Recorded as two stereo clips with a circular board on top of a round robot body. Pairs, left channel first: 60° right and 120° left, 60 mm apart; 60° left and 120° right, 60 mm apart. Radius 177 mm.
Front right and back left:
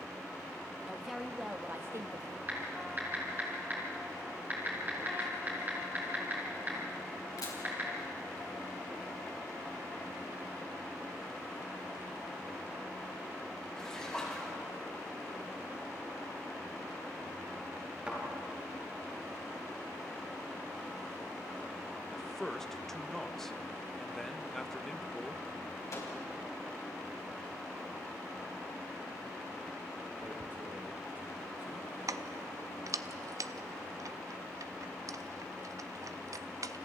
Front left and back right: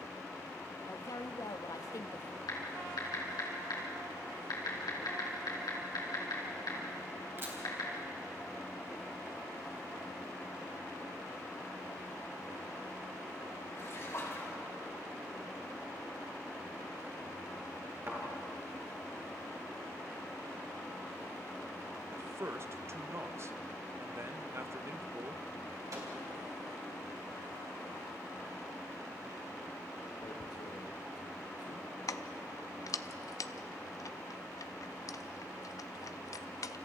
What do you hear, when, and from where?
0.8 s a woman speaking: 20° left, 1.9 m; by 2.4 s 125° left, 1.0 m
2.5 s typing on a keyboard: 60° left, 5 m
7.4 s a camera shutter: 70° right, 4.5 m
13.8 s a splash: 20° left, 4.5 m
18.1 s a thud: 170° right, 5 m
22.1 s a man speaking: 145° right, 1.4 m
25.9 s a microwave: 95° right, 5 m
30.2 s tearing paper: 65° left, 3 m
32.1 s keys jangling: 90° left, 0.6 m